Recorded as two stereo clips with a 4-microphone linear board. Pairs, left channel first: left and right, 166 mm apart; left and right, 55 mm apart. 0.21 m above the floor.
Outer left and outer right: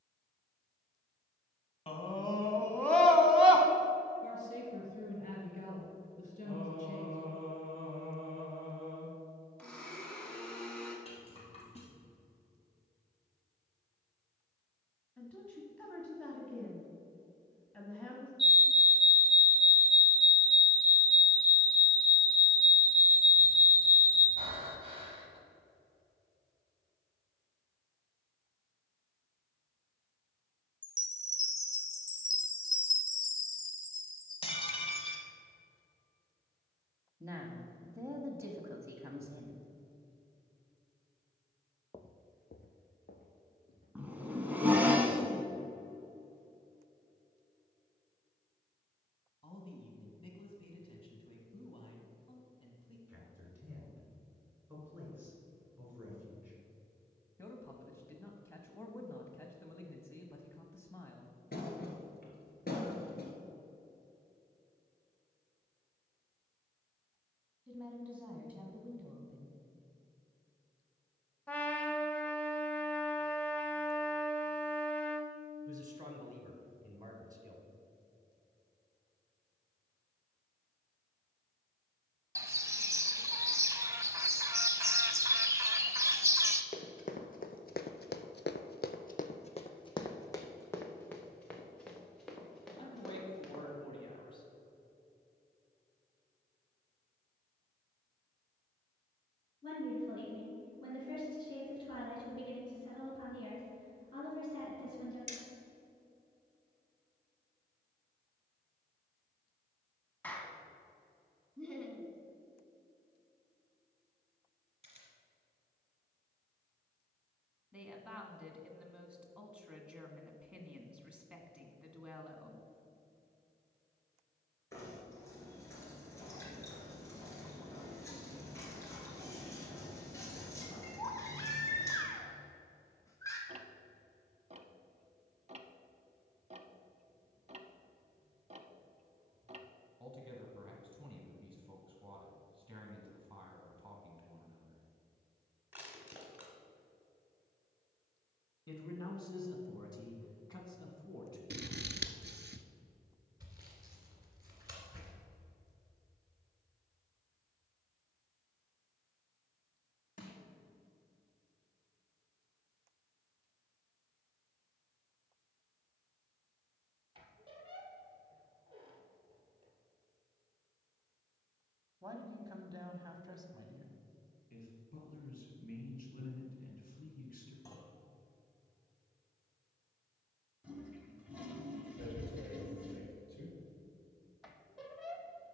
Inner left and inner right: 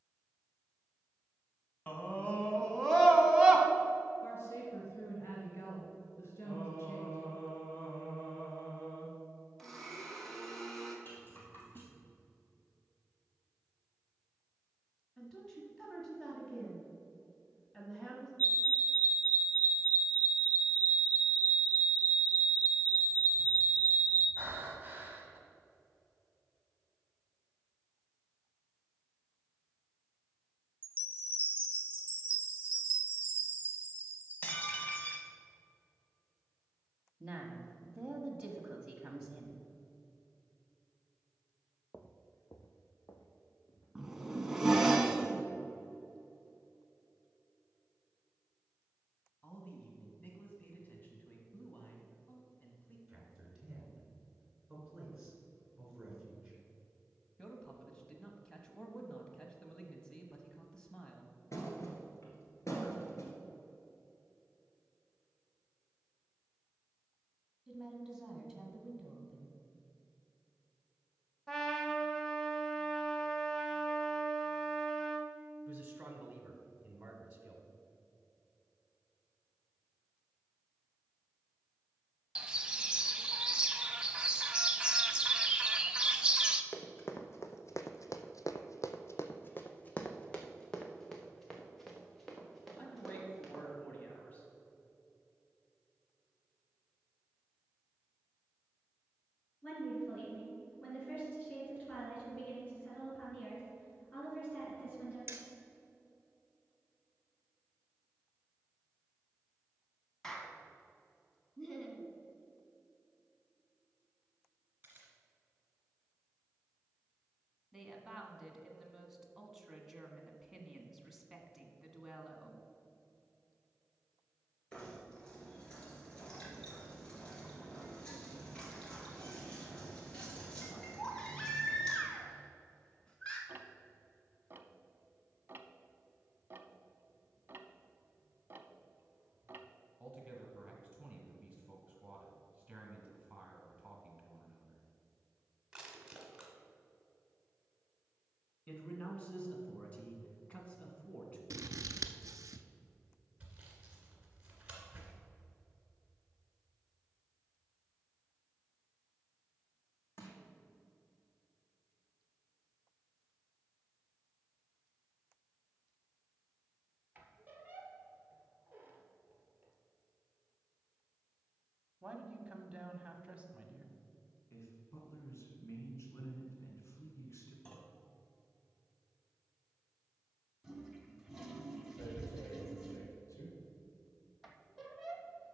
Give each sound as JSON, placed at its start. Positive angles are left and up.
{"t": 1.9, "sound": "a scream", "side_deg": 35, "distance_m": 1.6}
{"t": 4.2, "sound": "a woman speaking", "side_deg": 50, "distance_m": 3.0}
{"t": 6.5, "sound": "singing", "side_deg": 40, "distance_m": 3.0}
{"t": 9.6, "sound": "a blender", "side_deg": 5, "distance_m": 1.8}
{"t": 11.1, "sound": "a rattle", "side_deg": 35, "distance_m": 2.5}
{"t": 15.2, "sound": "a woman speaking", "side_deg": 10, "distance_m": 1.3}
{"t": 18.4, "sound": "a fire alarm", "side_deg": 30, "distance_m": 2.0}
{"t": 24.4, "sound": "breathing", "side_deg": -30, "distance_m": 1.6}
{"t": 30.8, "sound": "a chime", "side_deg": -25, "distance_m": 1.6}
{"t": 34.4, "sound": "dishes clattering", "side_deg": 30, "distance_m": 0.9}
{"t": 37.2, "sound": "a woman speaking", "side_deg": -15, "distance_m": 1.0}
{"t": 41.9, "sound": "footsteps", "side_deg": 25, "distance_m": 0.8}
{"t": 44.0, "sound": "a zipper", "side_deg": -10, "distance_m": 1.0}
{"t": 49.4, "sound": "a man speaking", "side_deg": 30, "distance_m": 1.7}
{"t": 53.1, "sound": "a man speaking", "side_deg": -10, "distance_m": 3.5}
{"t": 57.4, "sound": "a man speaking", "side_deg": 15, "distance_m": 1.0}
{"t": 61.5, "sound": "a thud", "side_deg": 60, "distance_m": 1.8}
{"t": 67.7, "sound": "a woman speaking", "side_deg": -10, "distance_m": 1.9}
{"t": 71.5, "sound": "a trumpet", "side_deg": 10, "distance_m": 0.8}
{"t": 75.7, "sound": "a man speaking", "side_deg": -20, "distance_m": 1.1}
{"t": 82.3, "sound": "a bird", "side_deg": -15, "distance_m": 0.5}
{"t": 86.7, "sound": "running footsteps", "side_deg": 45, "distance_m": 1.2}
{"t": 92.8, "sound": "a man speaking", "side_deg": 30, "distance_m": 1.8}
{"t": 99.6, "sound": "a woman speaking", "side_deg": 25, "distance_m": 3.5}
{"t": 105.3, "sound": "hammering", "side_deg": -45, "distance_m": 1.2}
{"t": 110.2, "sound": "a clap", "side_deg": 10, "distance_m": 1.3}
{"t": 111.6, "sound": "laughter", "side_deg": 5, "distance_m": 1.8}
{"t": 114.8, "sound": "a camera shutter", "side_deg": -35, "distance_m": 2.0}
{"t": 117.7, "sound": "a woman speaking", "side_deg": -5, "distance_m": 1.4}
{"t": 124.7, "sound": "knocking", "side_deg": 15, "distance_m": 2.5}
{"t": 131.0, "sound": "a baby crying", "side_deg": 15, "distance_m": 1.6}
{"t": 133.5, "sound": "ticking", "side_deg": -40, "distance_m": 0.6}
{"t": 140.0, "sound": "a man speaking", "side_deg": -10, "distance_m": 1.7}
{"t": 145.7, "sound": "crushing", "side_deg": -10, "distance_m": 1.5}
{"t": 148.7, "sound": "a man speaking", "side_deg": 25, "distance_m": 1.8}
{"t": 151.5, "sound": "scissors", "side_deg": -70, "distance_m": 0.5}
{"t": 153.4, "sound": "sawing", "side_deg": -20, "distance_m": 2.0}
{"t": 160.2, "sound": "crushing", "side_deg": 50, "distance_m": 2.5}
{"t": 167.2, "sound": "a squeak", "side_deg": -30, "distance_m": 1.4}
{"t": 172.0, "sound": "a man speaking", "side_deg": -25, "distance_m": 1.0}
{"t": 174.5, "sound": "a man speaking", "side_deg": 55, "distance_m": 1.9}
{"t": 177.7, "sound": "a clunk", "side_deg": 20, "distance_m": 1.3}
{"t": 180.6, "sound": "a toilet flushing", "side_deg": -10, "distance_m": 1.1}
{"t": 182.0, "sound": "tearing paper", "side_deg": 70, "distance_m": 3.0}
{"t": 184.4, "sound": "a squeak", "side_deg": 0, "distance_m": 1.2}